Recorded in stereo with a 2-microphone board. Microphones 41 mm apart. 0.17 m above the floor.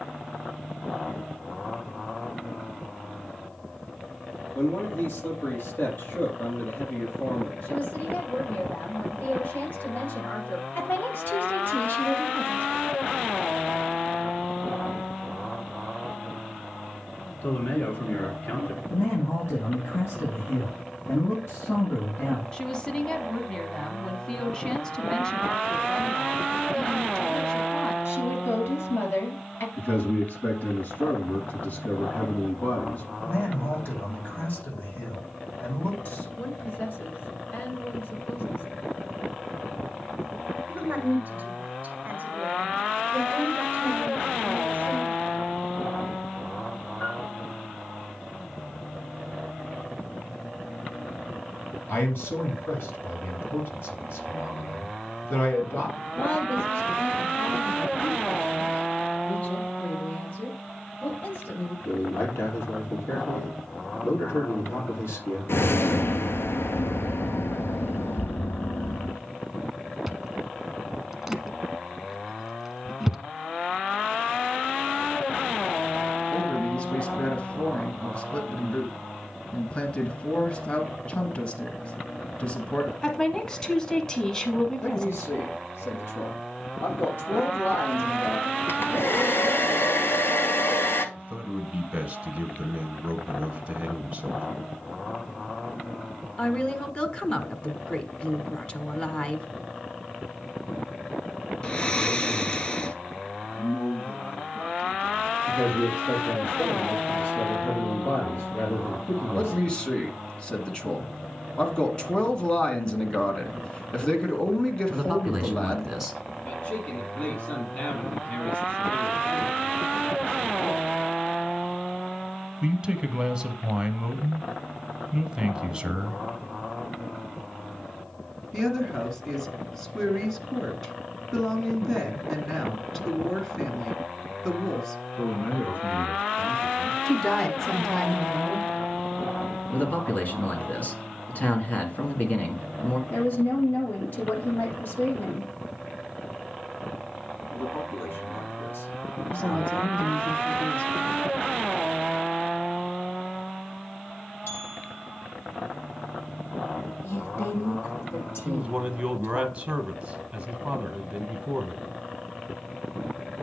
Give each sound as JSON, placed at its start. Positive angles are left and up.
{"t": 4.5, "sound": "a man speaking", "side_deg": 50, "distance_m": 5.5}
{"t": 7.6, "sound": "a woman speaking", "side_deg": 45, "distance_m": 7.0}
{"t": 10.8, "sound": "a woman speaking", "side_deg": 45, "distance_m": 4.0}
{"t": 17.4, "sound": "a man speaking", "side_deg": 50, "distance_m": 2.0}
{"t": 18.9, "sound": "a man speaking", "side_deg": 65, "distance_m": 5.5}
{"t": 22.5, "sound": "a woman speaking", "side_deg": 20, "distance_m": 1.0}
{"t": 28.1, "sound": "a woman speaking", "side_deg": 70, "distance_m": 3.0}
{"t": 29.8, "sound": "a man speaking", "side_deg": 35, "distance_m": 7.5}
{"t": 33.2, "sound": "a man speaking", "side_deg": 40, "distance_m": 7.5}
{"t": 36.4, "sound": "a woman speaking", "side_deg": 50, "distance_m": 2.0}
{"t": 40.7, "sound": "a woman speaking", "side_deg": -35, "distance_m": 1.7}
{"t": 47.0, "sound": "a piano", "side_deg": 35, "distance_m": 4.0}
{"t": 51.9, "sound": "a man speaking", "side_deg": 60, "distance_m": 3.5}
{"t": 56.1, "sound": "a woman speaking", "side_deg": 35, "distance_m": 5.0}
{"t": 61.9, "sound": "a man speaking", "side_deg": 60, "distance_m": 4.5}
{"t": 65.5, "sound": "a whoosh", "side_deg": 70, "distance_m": 0.7}
{"t": 70.1, "sound": "chewing", "side_deg": -5, "distance_m": 1.0}
{"t": 76.3, "sound": "a man speaking", "side_deg": 30, "distance_m": 1.9}
{"t": 83.0, "sound": "a woman speaking", "side_deg": 20, "distance_m": 1.5}
{"t": 84.8, "sound": "a man speaking", "side_deg": 60, "distance_m": 6.5}
{"t": 88.7, "sound": "a hair dryer", "side_deg": 60, "distance_m": 1.1}
{"t": 91.2, "sound": "a man speaking", "side_deg": -25, "distance_m": 1.2}
{"t": 96.4, "sound": "a woman speaking", "side_deg": 25, "distance_m": 1.2}
{"t": 101.6, "sound": "snoring", "side_deg": 20, "distance_m": 0.9}
{"t": 103.5, "sound": "a man speaking", "side_deg": 35, "distance_m": 6.5}
{"t": 105.5, "sound": "a man speaking", "side_deg": 40, "distance_m": 4.0}
{"t": 109.3, "sound": "a man speaking", "side_deg": 20, "distance_m": 2.0}
{"t": 114.9, "sound": "a man speaking", "side_deg": -10, "distance_m": 2.5}
{"t": 116.4, "sound": "a man speaking", "side_deg": 30, "distance_m": 5.5}
{"t": 122.6, "sound": "a man speaking", "side_deg": -20, "distance_m": 1.0}
{"t": 128.5, "sound": "a woman speaking", "side_deg": 5, "distance_m": 3.0}
{"t": 135.1, "sound": "a man speaking", "side_deg": 45, "distance_m": 3.0}
{"t": 137.1, "sound": "a woman speaking", "side_deg": 5, "distance_m": 1.6}
{"t": 139.7, "sound": "a man speaking", "side_deg": 40, "distance_m": 2.0}
{"t": 143.1, "sound": "a woman speaking", "side_deg": 45, "distance_m": 6.0}
{"t": 147.5, "sound": "a man speaking", "side_deg": 50, "distance_m": 6.5}
{"t": 149.3, "sound": "a woman speaking", "side_deg": 25, "distance_m": 2.5}
{"t": 154.5, "sound": "a bell", "side_deg": 60, "distance_m": 7.5}
{"t": 157.0, "sound": "a woman speaking", "side_deg": 55, "distance_m": 6.5}
{"t": 158.4, "sound": "a man speaking", "side_deg": -25, "distance_m": 1.2}